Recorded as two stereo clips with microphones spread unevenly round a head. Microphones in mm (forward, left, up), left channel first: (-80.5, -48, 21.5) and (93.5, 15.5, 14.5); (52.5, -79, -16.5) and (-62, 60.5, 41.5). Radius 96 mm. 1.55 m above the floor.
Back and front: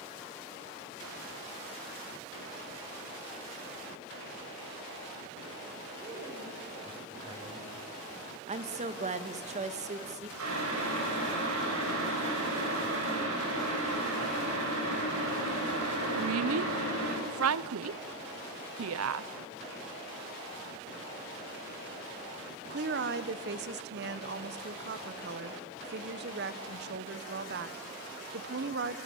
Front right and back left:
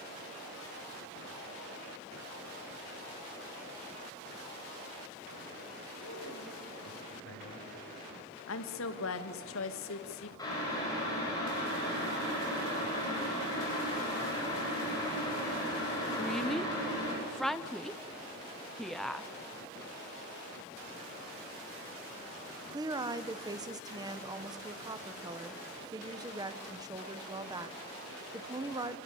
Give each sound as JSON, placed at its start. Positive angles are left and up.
{"t": 6.0, "sound": "a man speaking", "azimuth_deg": -45, "distance_m": 9.0}
{"t": 8.5, "sound": "a woman speaking", "azimuth_deg": -35, "distance_m": 1.9}
{"t": 10.4, "sound": "boiling", "azimuth_deg": 20, "distance_m": 10.0}
{"t": 16.1, "sound": "a woman speaking", "azimuth_deg": 40, "distance_m": 0.6}
{"t": 22.7, "sound": "a woman speaking", "azimuth_deg": 60, "distance_m": 1.1}